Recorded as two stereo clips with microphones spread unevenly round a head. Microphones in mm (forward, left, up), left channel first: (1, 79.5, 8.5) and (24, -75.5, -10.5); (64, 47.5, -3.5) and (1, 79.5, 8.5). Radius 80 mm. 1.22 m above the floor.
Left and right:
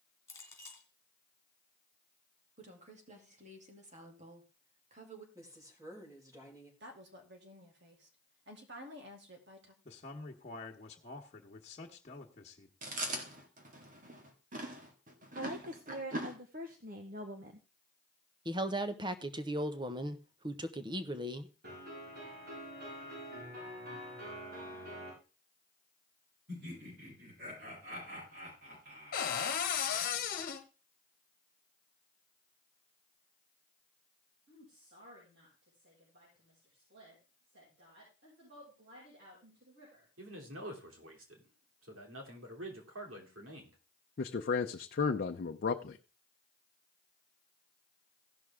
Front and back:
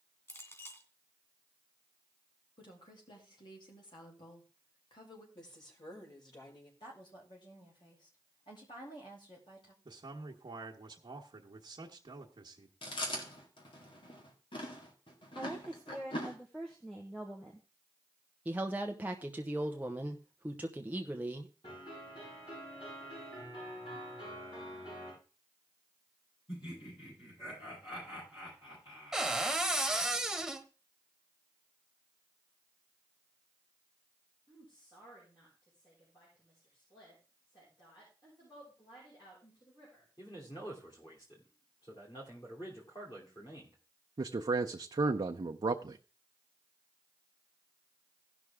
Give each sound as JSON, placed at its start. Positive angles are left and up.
{"t": 0.3, "sound": "a clink", "azimuth_deg": 30, "distance_m": 3.0}
{"t": 2.6, "sound": "a woman speaking", "azimuth_deg": -40, "distance_m": 2.5}
{"t": 5.3, "sound": "a woman speaking", "azimuth_deg": -10, "distance_m": 4.0}
{"t": 6.8, "sound": "a woman speaking", "azimuth_deg": -65, "distance_m": 2.5}
{"t": 9.8, "sound": "a man speaking", "azimuth_deg": 150, "distance_m": 1.1}
{"t": 12.8, "sound": "chewing", "azimuth_deg": -40, "distance_m": 1.8}
{"t": 15.3, "sound": "a woman speaking", "azimuth_deg": -110, "distance_m": 0.9}
{"t": 18.4, "sound": "a woman speaking", "azimuth_deg": -130, "distance_m": 0.8}
{"t": 21.6, "sound": "a piano", "azimuth_deg": -55, "distance_m": 8.5}
{"t": 26.5, "sound": "laughter", "azimuth_deg": -65, "distance_m": 9.0}
{"t": 29.1, "sound": "a cupboard door", "azimuth_deg": 65, "distance_m": 1.3}
{"t": 34.5, "sound": "a woman speaking", "azimuth_deg": -65, "distance_m": 5.5}
{"t": 40.2, "sound": "a man speaking", "azimuth_deg": -95, "distance_m": 2.5}
{"t": 44.2, "sound": "a man speaking", "azimuth_deg": 135, "distance_m": 0.6}